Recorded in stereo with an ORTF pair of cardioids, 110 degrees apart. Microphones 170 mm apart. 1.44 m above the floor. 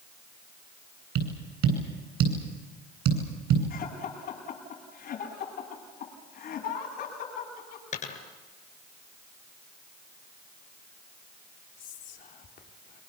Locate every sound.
1.1 s tapping: 70° right, 9.5 m
3.7 s laughter: 60° left, 9 m
7.9 s a dropped coin: 50° left, 7.5 m
11.8 s whispering: 55° left, 4 m